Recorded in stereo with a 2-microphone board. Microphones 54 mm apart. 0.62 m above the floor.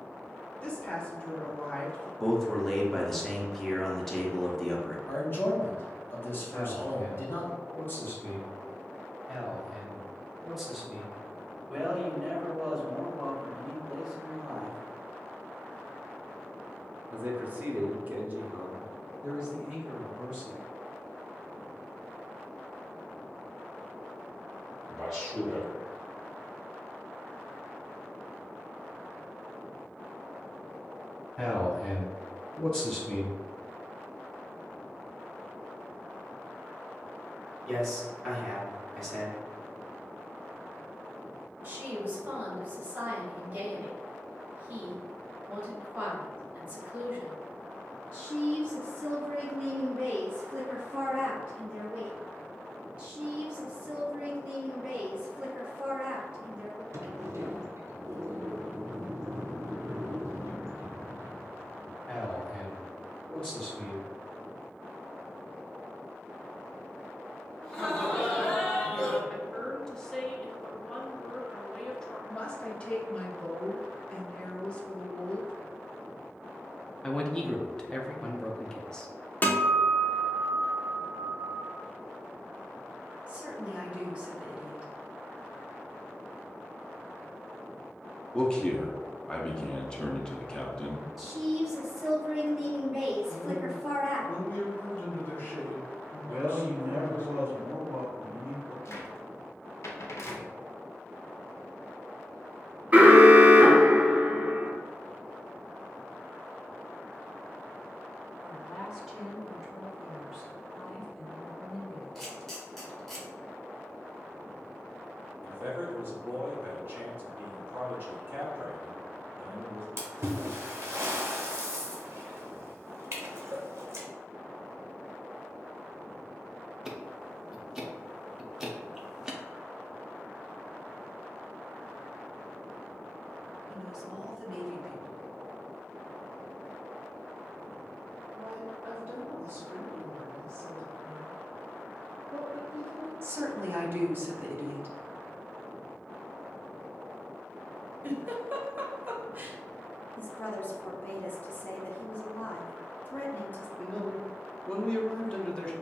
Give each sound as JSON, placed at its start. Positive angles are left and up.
{"t": 0.6, "sound": "a woman speaking", "side_deg": 20, "distance_m": 1.0}
{"t": 2.2, "sound": "a man speaking", "side_deg": 5, "distance_m": 0.7}
{"t": 5.1, "sound": "a man speaking", "side_deg": 45, "distance_m": 1.0}
{"t": 6.5, "sound": "a man speaking", "side_deg": 40, "distance_m": 1.3}
{"t": 9.3, "sound": "a man speaking", "side_deg": -5, "distance_m": 1.0}
{"t": 11.7, "sound": "a man speaking", "side_deg": 0, "distance_m": 1.1}
{"t": 17.1, "sound": "a man speaking", "side_deg": -35, "distance_m": 0.8}
{"t": 19.2, "sound": "a man speaking", "side_deg": -15, "distance_m": 1.8}
{"t": 24.9, "sound": "a man speaking", "side_deg": -5, "distance_m": 1.8}
{"t": 31.4, "sound": "a man speaking", "side_deg": 15, "distance_m": 1.4}
{"t": 37.7, "sound": "a man speaking", "side_deg": -5, "distance_m": 2.0}
{"t": 41.6, "sound": "a woman speaking", "side_deg": -30, "distance_m": 1.8}
{"t": 48.1, "sound": "a woman speaking", "side_deg": -20, "distance_m": 1.8}
{"t": 53.0, "sound": "a woman speaking", "side_deg": -25, "distance_m": 1.4}
{"t": 56.9, "sound": "a sliding door", "side_deg": -65, "distance_m": 0.7}
{"t": 62.1, "sound": "a man speaking", "side_deg": 20, "distance_m": 1.5}
{"t": 67.6, "sound": "laughter", "side_deg": 15, "distance_m": 1.0}
{"t": 69.3, "sound": "a woman speaking", "side_deg": 10, "distance_m": 0.7}
{"t": 72.3, "sound": "a woman speaking", "side_deg": 20, "distance_m": 0.8}
{"t": 77.0, "sound": "a man speaking", "side_deg": 10, "distance_m": 0.5}
{"t": 79.4, "sound": "a guitar", "side_deg": 35, "distance_m": 0.5}
{"t": 83.3, "sound": "a woman speaking", "side_deg": -10, "distance_m": 1.2}
{"t": 88.3, "sound": "a man speaking", "side_deg": 15, "distance_m": 0.7}
{"t": 91.2, "sound": "a woman speaking", "side_deg": -5, "distance_m": 1.7}
{"t": 93.3, "sound": "a man speaking", "side_deg": 40, "distance_m": 1.3}
{"t": 96.3, "sound": "a man speaking", "side_deg": -45, "distance_m": 1.6}
{"t": 98.8, "sound": "a cupboard door", "side_deg": 65, "distance_m": 0.6}
{"t": 102.9, "sound": "an alarm", "side_deg": -30, "distance_m": 0.6}
{"t": 108.4, "sound": "a woman speaking", "side_deg": -5, "distance_m": 1.4}
{"t": 112.2, "sound": "a camera shutter", "side_deg": 5, "distance_m": 1.0}
{"t": 115.4, "sound": "a man speaking", "side_deg": -40, "distance_m": 1.6}
{"t": 120.0, "sound": "a splash", "side_deg": -55, "distance_m": 0.9}
{"t": 126.8, "sound": "ticking", "side_deg": -10, "distance_m": 0.6}
{"t": 133.7, "sound": "a woman speaking", "side_deg": -10, "distance_m": 1.1}
{"t": 138.3, "sound": "a woman speaking", "side_deg": -35, "distance_m": 0.9}
{"t": 143.2, "sound": "a woman speaking", "side_deg": -45, "distance_m": 0.8}
{"t": 148.0, "sound": "a giggle", "side_deg": -35, "distance_m": 0.6}
{"t": 150.2, "sound": "a woman speaking", "side_deg": 35, "distance_m": 0.6}
{"t": 153.8, "sound": "a man speaking", "side_deg": 15, "distance_m": 0.6}